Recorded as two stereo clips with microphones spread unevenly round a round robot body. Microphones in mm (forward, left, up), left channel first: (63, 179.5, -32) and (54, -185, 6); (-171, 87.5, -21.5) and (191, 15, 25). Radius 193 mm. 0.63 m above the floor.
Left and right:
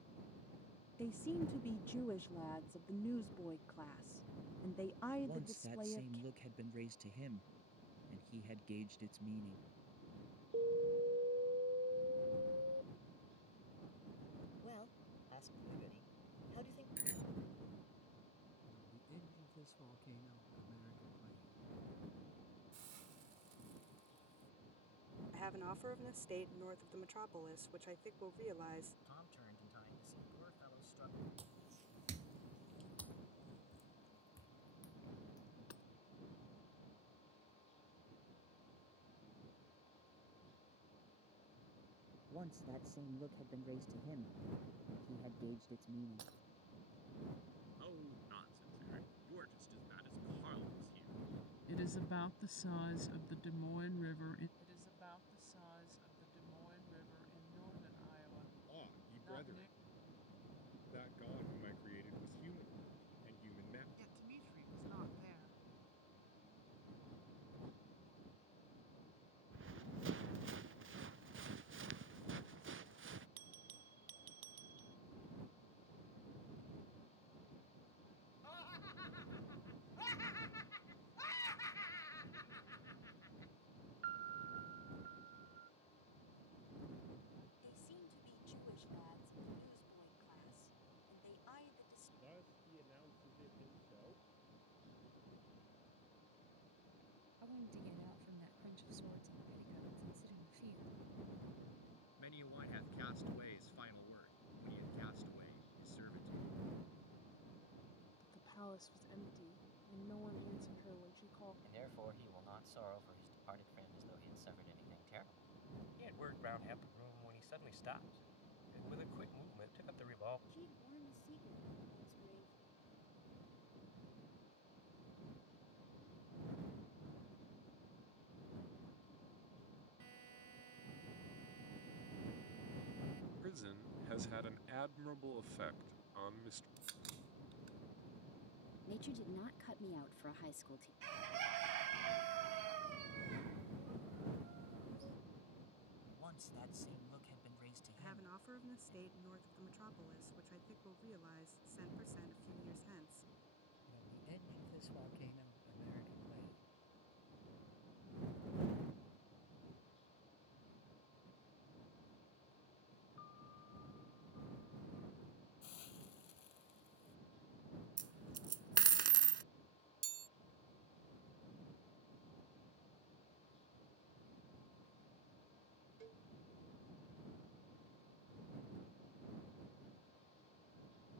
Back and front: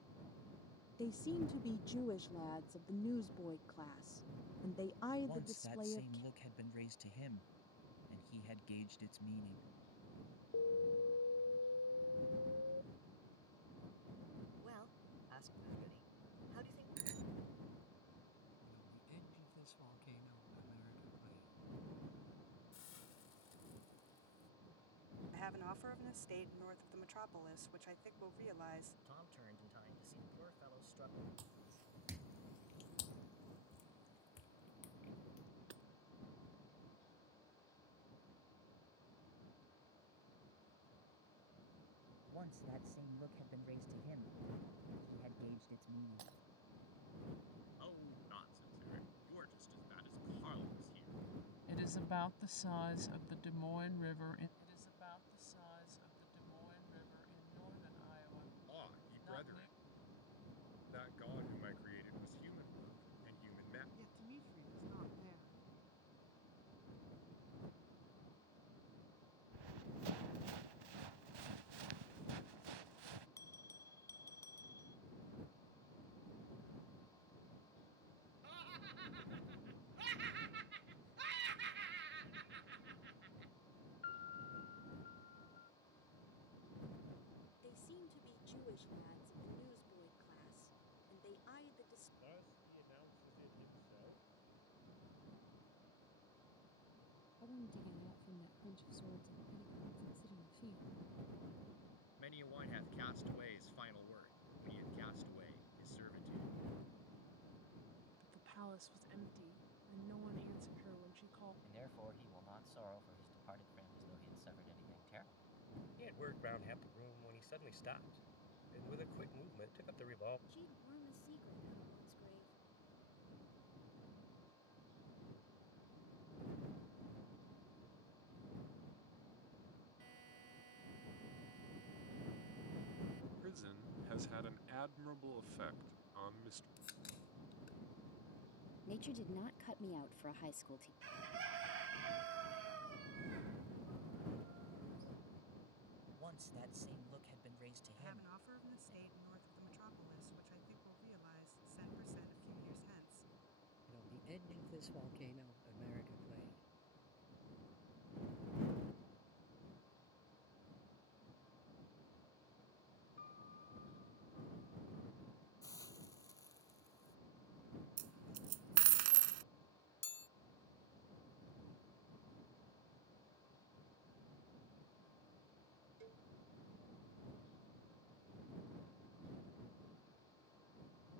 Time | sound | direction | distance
1.0 | a woman speaking | 140° left | ?
5.2 | a man speaking | 160° right | ?
10.5 | an alarm | 155° right | ?
14.6 | a man speaking | 20° left | ?
17.0 | a bicycle bell | 5° right | ?
18.7 | a man speaking | 170° left | ?
22.7 | a hiss | 140° right | ?
25.3 | a woman speaking | 15° right | ?
29.1 | a man speaking | 45° left | ?
31.4 | footsteps | 20° right | ?
35.7 | hammering | 45° left | ?
42.3 | a man speaking | 10° right | ?
46.2 | breaking glass | 50° right | ?
47.8 | a man speaking | 155° right | ?
51.7 | a woman speaking | 145° left | ?
54.6 | a woman speaking | straight behind | ?
58.7 | a man speaking | 160° left | ?
64.0 | a woman speaking | 90° right | ?
69.5 | running footsteps | 35° right | ?
73.4 | a bell | 105° right | ?
78.4 | laughter | 30° left | ?
84.0 | a piano | 125° right | ?
87.6 | a woman speaking | 115° left | ?
92.2 | a man speaking | straight behind | ?
97.4 | a woman speaking | 115° right | ?
102.2 | a man speaking | 140° left | ?
108.2 | a woman speaking | 25° left | ?
111.6 | a man speaking | 105° right | ?
116.0 | a man speaking | 105° left | ?
120.5 | a woman speaking | 145° left | ?
130.0 | a buzzer | 55° right | ?
133.4 | a man speaking | 45° right | ?
136.8 | a crack | 125° right | ?
138.9 | a woman speaking | 120° left | ?
141.0 | a bird | 70° right | ?
146.2 | a man speaking | 50° left | ?
148.0 | a woman speaking | 10° right | ?
153.9 | a man speaking | 75° left | ?
163.2 | a piano | 120° left | ?
165.6 | a hiss | 90° left | ?
168.0 | a dropped coin | 30° right | ?
170.0 | a chime | 135° right | ?
176.0 | a cowbell | 55° right | ?